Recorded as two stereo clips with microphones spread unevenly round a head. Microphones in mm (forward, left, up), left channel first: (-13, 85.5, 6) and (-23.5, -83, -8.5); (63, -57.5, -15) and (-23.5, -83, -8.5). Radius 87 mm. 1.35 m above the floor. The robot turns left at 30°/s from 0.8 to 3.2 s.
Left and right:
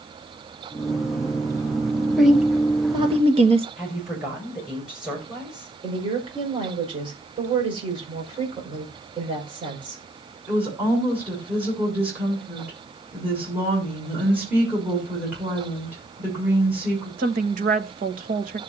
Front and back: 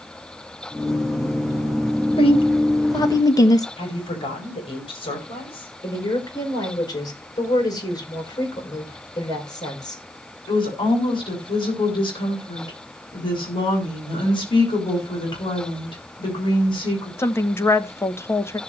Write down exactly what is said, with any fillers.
Uy, baka bibigyan na sa Have you forgotten the age surplus? In the European languages, the word is used more frequently in that sense. It was almost a physical discomfort, this longing, unspeakable for the twilight, the green secret. Something dreadful told her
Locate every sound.
2.2 s a woman speaking: 5° right, 1.7 m; by 3.7 s 35° right, 1.7 m
3.8 s a woman speaking: 10° right, 6 m
5.8 s a woman speaking: 30° right, 4.5 m
10.5 s a woman speaking: 15° right, 6.5 m
17.2 s a woman speaking: 45° right, 1.3 m